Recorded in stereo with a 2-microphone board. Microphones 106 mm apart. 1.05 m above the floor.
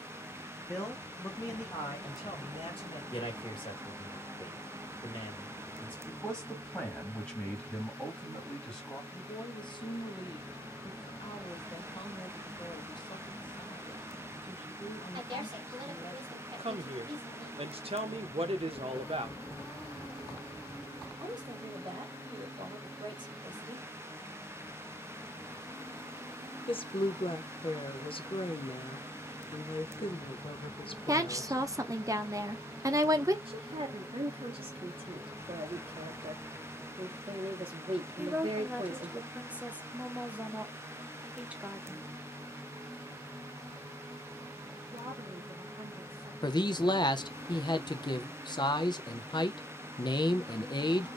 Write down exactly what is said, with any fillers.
Bill, look me in the eye and tell me Nancy that... Yet I fear Seth will be wait. The man... What's the plan which made him ultimately destroy the boy was soon relieved. His powers that hung over the boy were something silent. I dare say political reason. Come here and tell me what it is all about. What is the deal with that? He replied with great simplicity. This blue-black boy was gray now. Dad saw something down there, and I went, Richie had an unconscious conceit for a weak character. His theory was weak and very poison. The Princess Momozono Beach Garden. For these last, he had to give size and height, name and age,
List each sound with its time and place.
0.7 s a man speaking: 5° left (ahead or behind), 0.8 m; by 3.0 s 55° left (ahead or behind), 1.7 m
3.1 s a man speaking: 50° left (ahead or behind), 1.5 m
6.1 s a man speaking: 10° left (ahead or behind), 1.8 m
9.1 s a woman speaking: 45° left (ahead or behind), 0.9 m
15.1 s a woman speaking: 40° right (ahead or behind), 1.5 m
16.6 s a woman speaking: 55° right (ahead or behind), 0.6 m
21.2 s a woman speaking: 40° right (ahead or behind), 1.3 m
26.7 s a woman speaking: 50° left (ahead or behind), 0.5 m
31.1 s a woman speaking: 30° right (ahead or behind), 0.6 m
33.5 s a woman speaking: 50° right (ahead or behind), 0.6 m
38.2 s a woman speaking: 10° right (ahead or behind), 0.7 m
44.9 s a woman speaking: 55° right (ahead or behind), 0.6 m
46.4 s a man speaking: 40° left (ahead or behind), 0.5 m